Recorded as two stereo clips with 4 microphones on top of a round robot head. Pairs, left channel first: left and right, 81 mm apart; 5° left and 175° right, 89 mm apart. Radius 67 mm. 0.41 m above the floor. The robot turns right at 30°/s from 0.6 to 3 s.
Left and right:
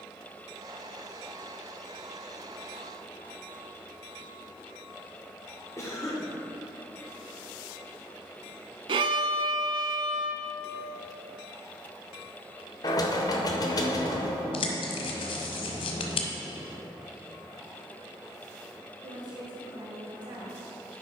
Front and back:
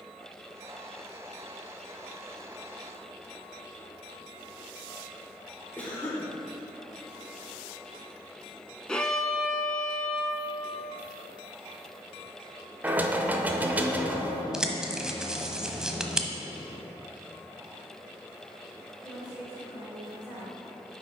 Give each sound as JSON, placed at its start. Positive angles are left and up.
{"t": 5.8, "sound": "a cough", "azimuth_deg": 70, "distance_m": 1.1}
{"t": 8.9, "sound": "a violin", "azimuth_deg": -80, "distance_m": 0.5}
{"t": 12.8, "sound": "knocking", "azimuth_deg": 115, "distance_m": 0.9}
{"t": 14.5, "sound": "a bird", "azimuth_deg": 100, "distance_m": 0.9}
{"t": 19.0, "sound": "a woman speaking", "azimuth_deg": -95, "distance_m": 1.8}